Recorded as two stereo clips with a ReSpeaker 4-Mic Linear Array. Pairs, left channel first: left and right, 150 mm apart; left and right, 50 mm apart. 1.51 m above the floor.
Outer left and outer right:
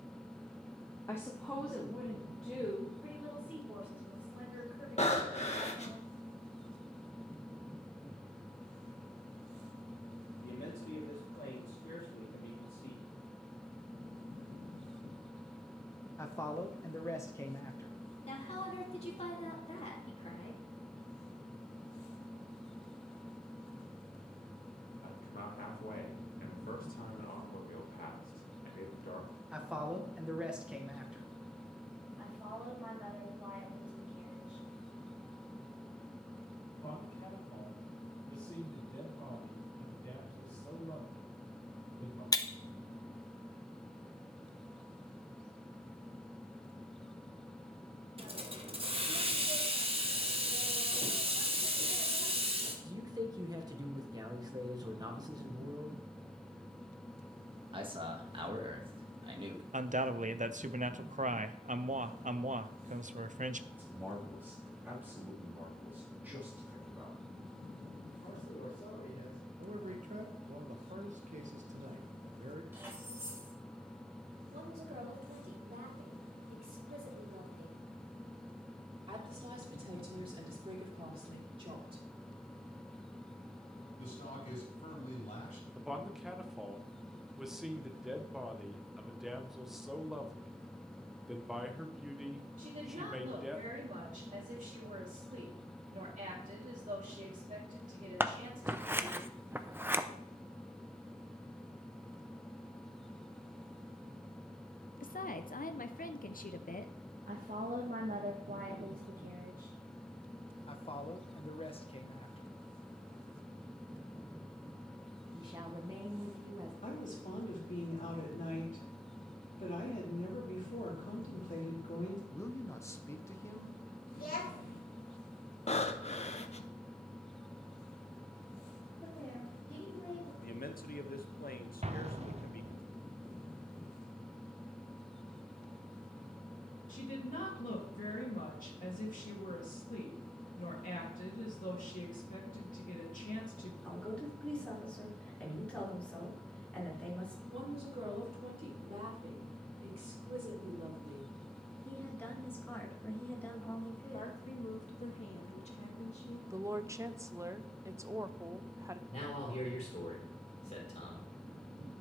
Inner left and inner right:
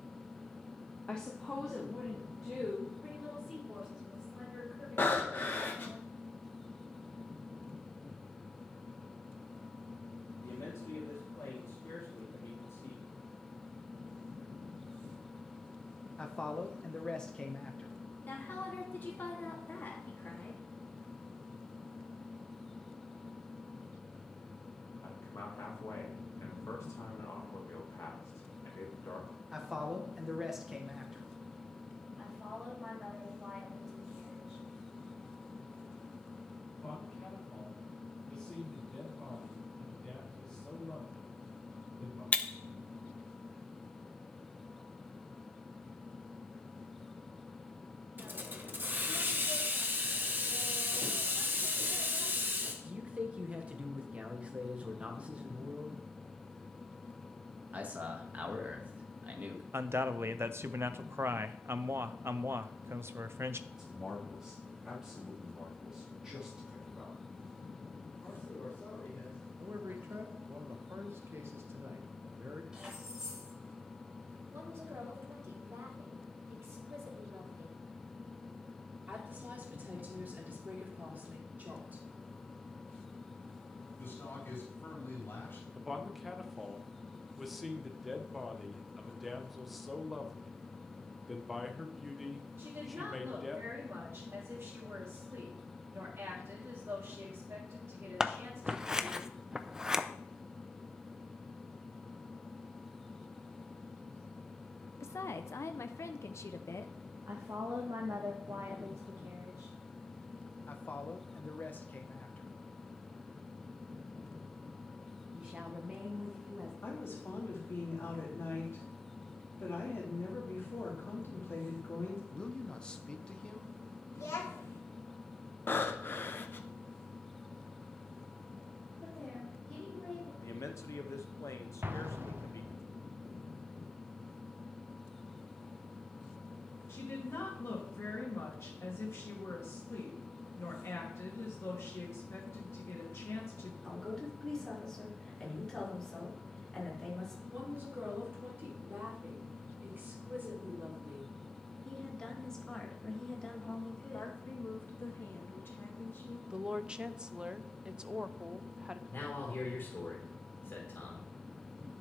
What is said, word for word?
I suppose it wouldn't do. Pretty little seahorses with slender curving. The immensity of this plane scarcely can be conceived. I followed, and the rest came after. Now how on earth did you find out that? He cried. I'd come out halfway, and the first time an automobile passed, and it was dark. I followed, and the rest came after. I followed my mother quietly to the carriage. Upon the catafalque, we see the dead body, and the gap was so low. Goodbye. Think you have to do with galley slaves or novices in the world? I saw our Earth. I knew. Undoubtedly, that supernatural cry, "à moi, à moi," comes from a French. It's marvelous. Absolutely marvelous. Just to think about. Our authority has delivery truck, one of the hardest cases tonight. Very One took her over the deep laughing, exquisitely lovely. Add the sliced potatoes and a sprig of parsley, chopped. The stock is firmly lashed. Upon the catafalque was seen the dead body of a damsel so lovely that by her beauty she, did she not made look death very much as if she were asleep, nor acted as though she expected to get a chance to sleep. Besides, I and my friend can shoot a bit. I followed my mother quietly to the carriage. I followed, and the rest came after. Shall remain with you as I was fond of being out at night, but I had never before contemplated going. Will you not speak to him? Yes. But there, give me the label. The immensity of this plane scarcely can be. She did not look very much as if she were asleep, nor acted as though she expected to get a chance to. I'll go to the police officer, and you tell them so, and that they must. One was a girl of twenty, laughing, exquisitely lovely. He had done his part, for he had done all he could. Mark removed the hand which had been sheathed. The Lord Chancellor, its oracle, had. Now I'll hear your story, said Tom.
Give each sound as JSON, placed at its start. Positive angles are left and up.
{"t": 1.1, "sound": "a woman speaking", "side_deg": 20, "distance_m": 0.7}
{"t": 3.0, "sound": "a woman speaking", "side_deg": -10, "distance_m": 5.0}
{"t": 5.0, "sound": "breathing", "side_deg": 45, "distance_m": 1.4}
{"t": 10.4, "sound": "a man speaking", "side_deg": 80, "distance_m": 2.0}
{"t": 16.2, "sound": "a man speaking", "side_deg": 20, "distance_m": 0.7}
{"t": 18.3, "sound": "a woman speaking", "side_deg": 45, "distance_m": 2.5}
{"t": 25.0, "sound": "a man speaking", "side_deg": 80, "distance_m": 1.7}
{"t": 29.5, "sound": "a man speaking", "side_deg": -5, "distance_m": 1.7}
{"t": 32.2, "sound": "a woman speaking", "side_deg": -10, "distance_m": 6.0}
{"t": 36.7, "sound": "a man speaking", "side_deg": 20, "distance_m": 5.5}
{"t": 42.3, "sound": "breaking glass", "side_deg": 25, "distance_m": 0.6}
{"t": 48.2, "sound": "a hiss", "side_deg": -40, "distance_m": 1.0}
{"t": 52.9, "sound": "a man speaking", "side_deg": -25, "distance_m": 1.4}
{"t": 57.7, "sound": "a man speaking", "side_deg": -35, "distance_m": 1.6}
{"t": 59.7, "sound": "a man speaking", "side_deg": -55, "distance_m": 0.6}
{"t": 63.7, "sound": "a man speaking", "side_deg": -10, "distance_m": 4.0}
{"t": 68.2, "sound": "a man speaking", "side_deg": 55, "distance_m": 3.0}
{"t": 69.6, "sound": "a man speaking", "side_deg": -55, "distance_m": 0.8}
{"t": 72.7, "sound": "keys jangling", "side_deg": -15, "distance_m": 4.5}
{"t": 74.5, "sound": "a woman speaking", "side_deg": -75, "distance_m": 3.0}
{"t": 79.1, "sound": "a woman speaking", "side_deg": -40, "distance_m": 3.5}
{"t": 84.0, "sound": "a man speaking", "side_deg": 55, "distance_m": 3.5}
{"t": 85.8, "sound": "a man speaking", "side_deg": 0, "distance_m": 1.1}
{"t": 92.6, "sound": "a woman speaking", "side_deg": -55, "distance_m": 3.0}
{"t": 98.2, "sound": "scissors", "side_deg": -15, "distance_m": 0.5}
{"t": 105.0, "sound": "a woman speaking", "side_deg": 70, "distance_m": 0.5}
{"t": 107.3, "sound": "a woman speaking", "side_deg": -70, "distance_m": 1.2}
{"t": 110.7, "sound": "a man speaking", "side_deg": 40, "distance_m": 1.1}
{"t": 115.3, "sound": "a woman speaking", "side_deg": -30, "distance_m": 1.1}
{"t": 116.8, "sound": "a woman speaking", "side_deg": 60, "distance_m": 3.0}
{"t": 122.3, "sound": "a man speaking", "side_deg": 20, "distance_m": 1.0}
{"t": 124.1, "sound": "a child speaking", "side_deg": 75, "distance_m": 2.0}
{"t": 125.7, "sound": "breathing", "side_deg": 45, "distance_m": 0.6}
{"t": 129.0, "sound": "a woman speaking", "side_deg": 15, "distance_m": 4.0}
{"t": 130.4, "sound": "a man speaking", "side_deg": 75, "distance_m": 1.0}
{"t": 131.8, "sound": "an explosion", "side_deg": -45, "distance_m": 0.6}
{"t": 136.9, "sound": "a woman speaking", "side_deg": 60, "distance_m": 2.5}
{"t": 143.8, "sound": "a woman speaking", "side_deg": 10, "distance_m": 5.0}
{"t": 147.5, "sound": "a woman speaking", "side_deg": -40, "distance_m": 4.5}
{"t": 151.8, "sound": "a woman speaking", "side_deg": 15, "distance_m": 2.0}
{"t": 154.1, "sound": "a woman speaking", "side_deg": 50, "distance_m": 2.0}
{"t": 156.5, "sound": "a woman speaking", "side_deg": -20, "distance_m": 0.6}
{"t": 159.1, "sound": "a man speaking", "side_deg": 50, "distance_m": 3.5}